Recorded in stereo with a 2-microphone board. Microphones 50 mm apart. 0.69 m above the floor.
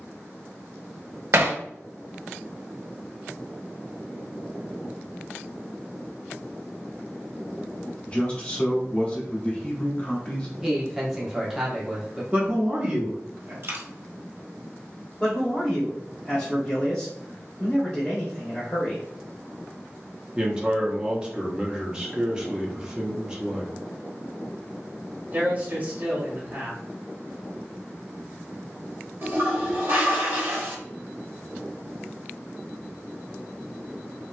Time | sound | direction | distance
1.3 | hammering | 55° right (ahead or behind) | 0.6 m
8.1 | a man speaking | 25° left (ahead or behind) | 1.1 m
10.6 | a man speaking | 10° right (ahead or behind) | 1.0 m
12.3 | a man speaking | 20° right (ahead or behind) | 1.2 m
13.6 | a dropped coin | 50° right (ahead or behind) | 1.5 m
15.2 | a man speaking | 15° left (ahead or behind) | 0.9 m
20.4 | a man speaking | 20° right (ahead or behind) | 0.9 m
25.3 | a man speaking | 35° right (ahead or behind) | 1.5 m
29.2 | a toilet flushing | 45° right (ahead or behind) | 1.5 m